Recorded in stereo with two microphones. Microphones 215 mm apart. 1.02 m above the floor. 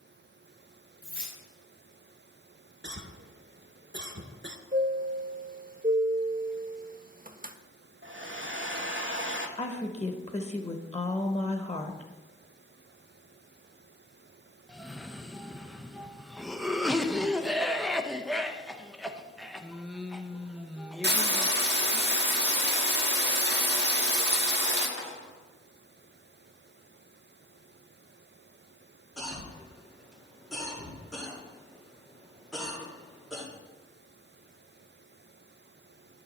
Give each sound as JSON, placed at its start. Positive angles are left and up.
{"t": 1.0, "sound": "keys jangling", "side_deg": 85, "distance_m": 4.0}
{"t": 2.8, "sound": "a cough", "side_deg": -60, "distance_m": 0.9}
{"t": 4.7, "sound": "a chime", "side_deg": -40, "distance_m": 0.5}
{"t": 8.0, "sound": "a hair dryer", "side_deg": -60, "distance_m": 1.0}
{"t": 9.6, "sound": "a woman speaking", "side_deg": 30, "distance_m": 0.9}
{"t": 14.7, "sound": "a cough", "side_deg": -5, "distance_m": 0.7}
{"t": 21.0, "sound": "frying", "side_deg": -55, "distance_m": 1.2}
{"t": 25.0, "sound": "a snare drum", "side_deg": 75, "distance_m": 1.4}
{"t": 29.2, "sound": "a cough", "side_deg": 0, "distance_m": 3.5}